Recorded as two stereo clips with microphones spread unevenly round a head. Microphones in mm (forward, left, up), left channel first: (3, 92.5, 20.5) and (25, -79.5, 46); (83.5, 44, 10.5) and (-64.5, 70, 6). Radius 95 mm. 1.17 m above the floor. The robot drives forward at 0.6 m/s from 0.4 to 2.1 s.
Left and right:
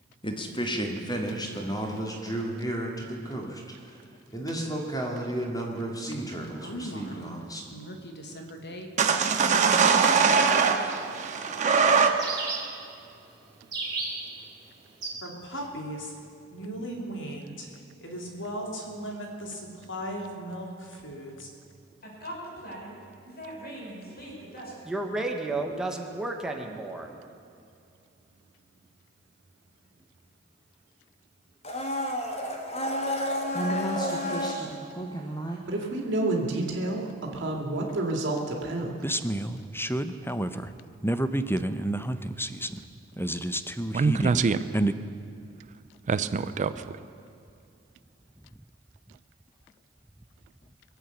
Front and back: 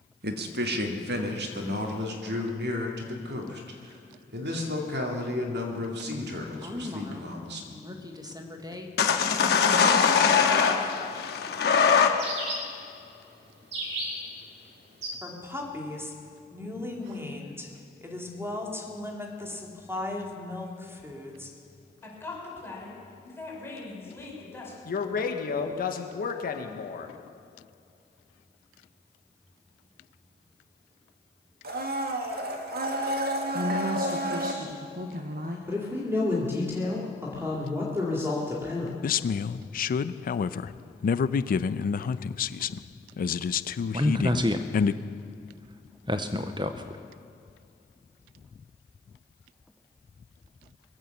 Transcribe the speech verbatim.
Its fishing finished, the Nautilus drew nearer to the coast. In this locality, a number of sea turtles were sleeping on the snow. Murky December day. For puppies, newly weaned, it is well to limit the supply of milk foods. I've got the plan. If that raven's leak, it doesn't. Your radio doesn't work anymore. But if we know in detail upon what the result depends... This meal should, however, never be given in the hunting season, as it is too heaty and... It... That's no doubtfully.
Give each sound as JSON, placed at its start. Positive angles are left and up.
{"t": 0.2, "sound": "a man speaking", "azimuth_deg": 160, "distance_m": 1.3}
{"t": 6.6, "sound": "a woman speaking", "azimuth_deg": 105, "distance_m": 1.8}
{"t": 9.0, "sound": "sawing", "azimuth_deg": -35, "distance_m": 1.1}
{"t": 12.2, "sound": "a bird", "azimuth_deg": -150, "distance_m": 2.5}
{"t": 15.2, "sound": "a woman speaking", "azimuth_deg": 95, "distance_m": 3.0}
{"t": 22.0, "sound": "a woman speaking", "azimuth_deg": 65, "distance_m": 5.5}
{"t": 24.9, "sound": "a man speaking", "azimuth_deg": 5, "distance_m": 1.6}
{"t": 31.6, "sound": "a blender", "azimuth_deg": 155, "distance_m": 1.5}
{"t": 33.5, "sound": "a woman speaking", "azimuth_deg": 160, "distance_m": 1.1}
{"t": 35.7, "sound": "a man speaking", "azimuth_deg": -110, "distance_m": 2.5}
{"t": 39.0, "sound": "a man speaking", "azimuth_deg": 20, "distance_m": 0.6}
{"t": 43.9, "sound": "a man speaking", "azimuth_deg": -130, "distance_m": 0.6}